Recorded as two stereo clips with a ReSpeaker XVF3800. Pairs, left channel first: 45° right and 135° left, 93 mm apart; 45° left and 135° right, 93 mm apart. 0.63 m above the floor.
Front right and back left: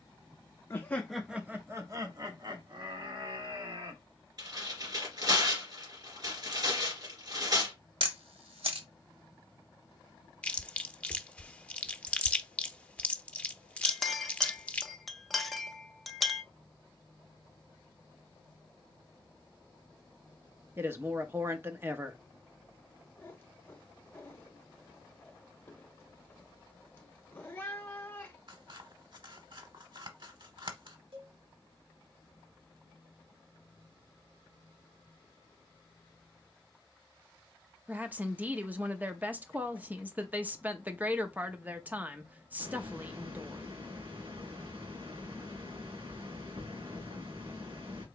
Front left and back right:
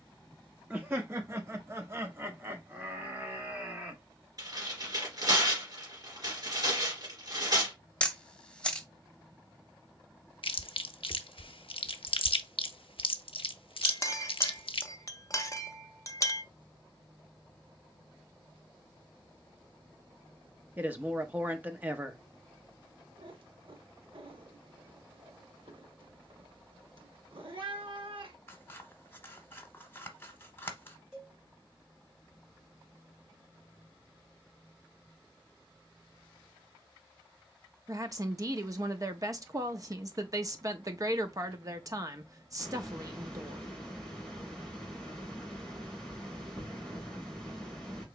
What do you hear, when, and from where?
0.7 s laughter: 80° right, 0.7 m; by 4.0 s 155° left, 2 m
4.4 s tearing paper: 175° left, 2.5 m
8.0 s a camera shutter: 125° left, 0.9 m
10.4 s chewing: 30° left, 0.5 m
13.8 s a clink: 45° left, 0.6 m
20.8 s a man speaking: 170° left, 0.7 m
23.2 s a cat meowing: 110° right, 1.0 m
28.5 s scissors: 110° left, 0.8 m
31.1 s a cowbell: 150° left, 2.5 m
37.9 s a woman speaking: 160° right, 0.7 m
42.6 s a hiss: 130° left, 3 m